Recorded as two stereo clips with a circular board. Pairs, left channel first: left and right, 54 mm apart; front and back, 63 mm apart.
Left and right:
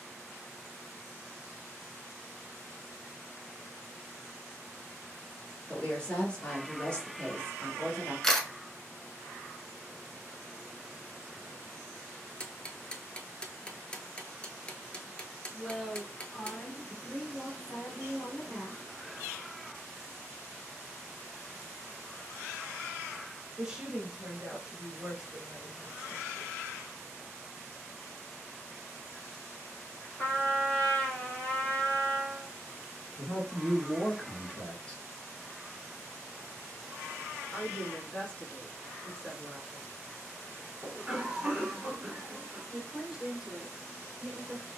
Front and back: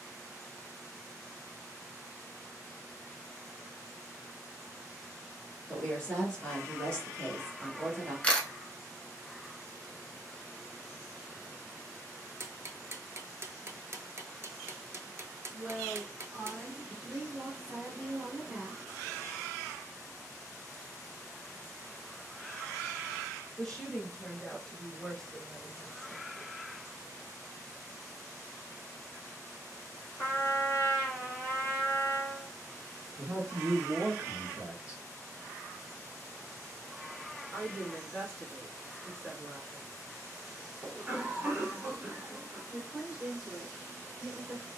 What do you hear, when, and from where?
5.7 s a woman speaking: 50° left, 1.9 m
8.2 s a camera shutter: 20° left, 0.7 m
12.4 s ticking: 150° left, 0.5 m
15.5 s a woman speaking: 160° left, 1.6 m
16.9 s a woman speaking: 105° left, 1.7 m
23.6 s a woman speaking: 50° right, 1.1 m
30.2 s a trumpet: 40° left, 1.3 m
33.2 s a man speaking: 130° left, 1.9 m
37.5 s a woman speaking: 55° left, 1.2 m
40.8 s a cough: 165° right, 1.6 m
42.7 s a woman speaking: 130° right, 1.1 m